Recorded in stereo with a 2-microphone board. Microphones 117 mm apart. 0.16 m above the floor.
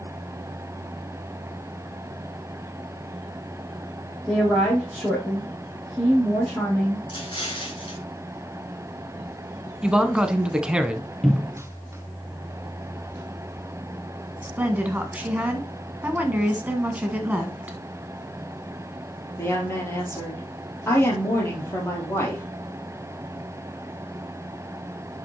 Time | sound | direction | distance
4.3 | a woman speaking | 5° right (ahead or behind) | 6 m
7.1 | an explosion | 45° left (ahead or behind) | 2.5 m
9.8 | a man speaking | 5° right (ahead or behind) | 1.0 m
11.2 | a cupboard door | 5° left (ahead or behind) | 1.2 m
14.4 | a woman speaking | 15° right (ahead or behind) | 1.5 m
19.4 | a woman speaking | 20° left (ahead or behind) | 4 m